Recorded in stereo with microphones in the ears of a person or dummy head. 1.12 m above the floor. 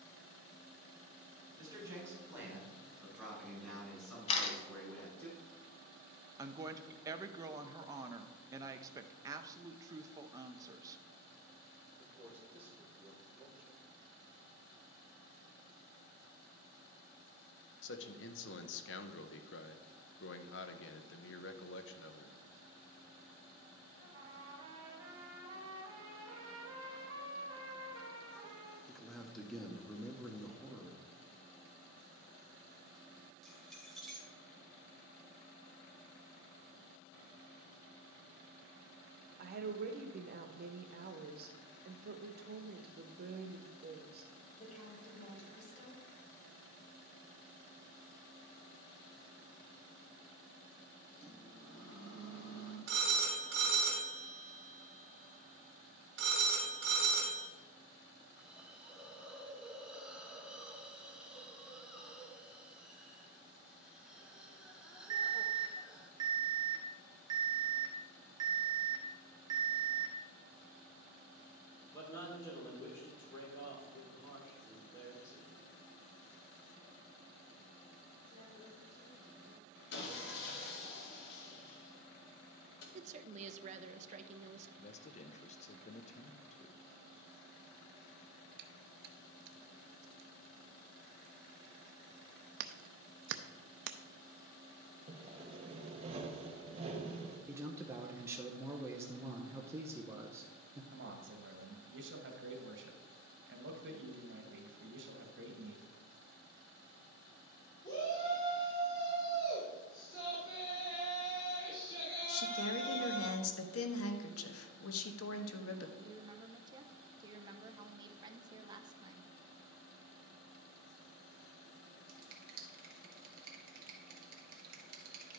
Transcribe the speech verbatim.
Mister Jenks' plan of dropping him down in some place where he would have difficulty. I'm going to meet every girl on her honor, and I expect absolute truthful answers. Of course, this would work bullshit. Such an insolent scoundrel, he cried, growing hot again at the mere recollection of him. He laughed again, remembering the horror. I had already been out many hours and felt the torment of a burning thirst. The Captain Monte Cristo? But none, gentlemen, wished to break off with the harsh truth there at sea. Gentlemen, continue the plot. It certainly is rather a striking illustration. Vested interests have been attended to. He jumped about and showed more ways than one how pleased he was. Come on, said Merlin, ye shall have great worship, and look that ye do knightly, for ye shall have great need. She carried in her hands a thin handkerchief, which she tore into ribbon. Do you remember, Mathieu? Do you remember how we made friends here last time?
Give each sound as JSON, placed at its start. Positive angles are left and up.
{"t": 1.6, "sound": "a man speaking", "side_deg": -20, "distance_m": 3.0}
{"t": 4.3, "sound": "a camera shutter", "side_deg": 35, "distance_m": 1.8}
{"t": 6.4, "sound": "a woman speaking", "side_deg": -20, "distance_m": 0.7}
{"t": 12.0, "sound": "a man speaking", "side_deg": -10, "distance_m": 2.5}
{"t": 17.8, "sound": "a man speaking", "side_deg": 60, "distance_m": 0.8}
{"t": 24.0, "sound": "a trumpet", "side_deg": -20, "distance_m": 3.0}
{"t": 28.9, "sound": "a man speaking", "side_deg": 5, "distance_m": 0.9}
{"t": 33.4, "sound": "keys jangling", "side_deg": 0, "distance_m": 1.9}
{"t": 39.4, "sound": "a woman speaking", "side_deg": -55, "distance_m": 0.9}
{"t": 44.5, "sound": "a woman speaking", "side_deg": 40, "distance_m": 4.0}
{"t": 51.1, "sound": "a microwave", "side_deg": 55, "distance_m": 2.5}
{"t": 52.9, "sound": "a phone ringing", "side_deg": -70, "distance_m": 2.0}
{"t": 58.4, "sound": "a hiss", "side_deg": 0, "distance_m": 0.9}
{"t": 65.1, "sound": "an alarm", "side_deg": -25, "distance_m": 1.2}
{"t": 71.9, "sound": "a man speaking", "side_deg": 15, "distance_m": 4.0}
{"t": 78.3, "sound": "a woman speaking", "side_deg": 50, "distance_m": 4.5}
{"t": 79.9, "sound": "sawing", "side_deg": 60, "distance_m": 2.0}
{"t": 82.9, "sound": "a woman speaking", "side_deg": -40, "distance_m": 0.6}
{"t": 84.8, "sound": "a man speaking", "side_deg": 35, "distance_m": 0.5}
{"t": 88.6, "sound": "chewing", "side_deg": -65, "distance_m": 0.6}
{"t": 95.1, "sound": "sawing", "side_deg": -35, "distance_m": 1.0}
{"t": 97.5, "sound": "a man speaking", "side_deg": -15, "distance_m": 0.7}
{"t": 100.9, "sound": "a man speaking", "side_deg": -65, "distance_m": 1.5}
{"t": 107.8, "sound": "a shout", "side_deg": 25, "distance_m": 3.0}
{"t": 112.3, "sound": "a woman speaking", "side_deg": 85, "distance_m": 1.0}
{"t": 116.0, "sound": "a woman speaking", "side_deg": -25, "distance_m": 0.7}
{"t": 122.1, "sound": "a finger snap", "side_deg": -50, "distance_m": 1.9}